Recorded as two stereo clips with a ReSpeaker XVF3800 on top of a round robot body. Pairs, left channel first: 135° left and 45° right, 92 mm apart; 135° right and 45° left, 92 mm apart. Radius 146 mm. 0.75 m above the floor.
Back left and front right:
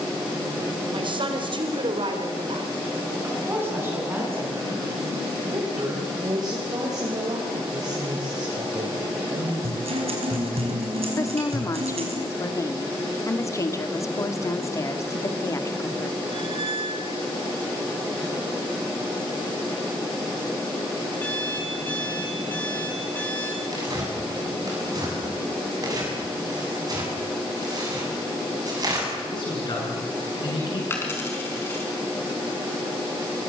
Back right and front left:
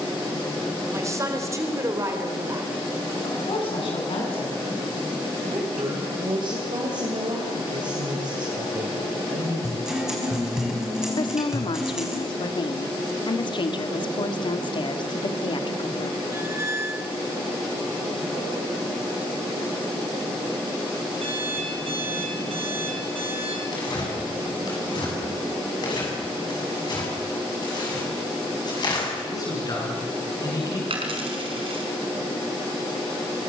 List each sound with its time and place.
0.9 s a woman speaking: 15° right, 4 m
3.2 s a woman speaking: 110° right, 8 m
5.5 s a woman speaking: 5° left, 3.5 m
9.6 s a guitar: 40° right, 5 m
11.2 s a woman speaking: 165° right, 2 m
16.3 s a squeak: 20° right, 1.1 m
21.2 s an alarm clock: 65° left, 6 m
23.7 s tearing paper: 95° right, 7.5 m
29.3 s a man speaking: 175° left, 9 m
30.9 s a dropped coin: 70° left, 4.5 m